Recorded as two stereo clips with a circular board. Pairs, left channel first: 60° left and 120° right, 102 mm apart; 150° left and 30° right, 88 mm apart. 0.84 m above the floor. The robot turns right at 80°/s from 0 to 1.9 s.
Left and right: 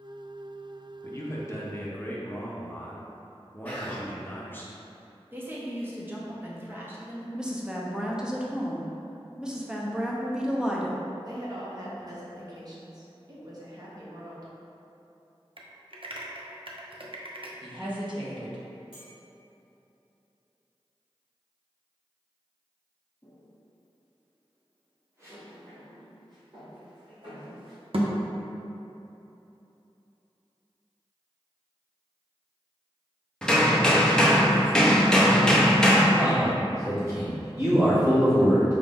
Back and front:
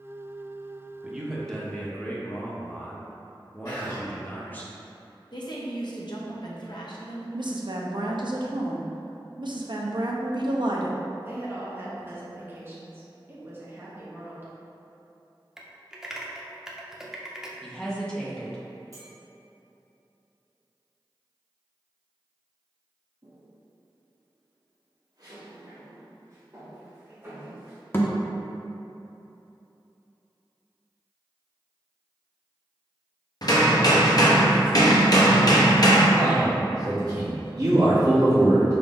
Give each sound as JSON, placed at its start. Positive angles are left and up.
{"t": 1.0, "sound": "a man speaking", "azimuth_deg": 35, "distance_m": 0.7}
{"t": 3.6, "sound": "whispering", "azimuth_deg": 130, "distance_m": 1.5}
{"t": 5.3, "sound": "a woman speaking", "azimuth_deg": 175, "distance_m": 0.9}
{"t": 7.3, "sound": "a woman speaking", "azimuth_deg": -40, "distance_m": 0.6}
{"t": 11.2, "sound": "a woman speaking", "azimuth_deg": -85, "distance_m": 1.0}
{"t": 15.6, "sound": "typing on a keyboard", "azimuth_deg": -115, "distance_m": 0.5}
{"t": 17.6, "sound": "a woman speaking", "azimuth_deg": -130, "distance_m": 0.9}
{"t": 18.9, "sound": "a clink", "azimuth_deg": -85, "distance_m": 2.0}
{"t": 23.2, "sound": "footsteps", "azimuth_deg": -5, "distance_m": 1.5}
{"t": 27.9, "sound": "a thud", "azimuth_deg": -145, "distance_m": 0.6}
{"t": 33.4, "sound": "hammering", "azimuth_deg": 140, "distance_m": 0.7}
{"t": 36.1, "sound": "a man speaking", "azimuth_deg": -65, "distance_m": 1.7}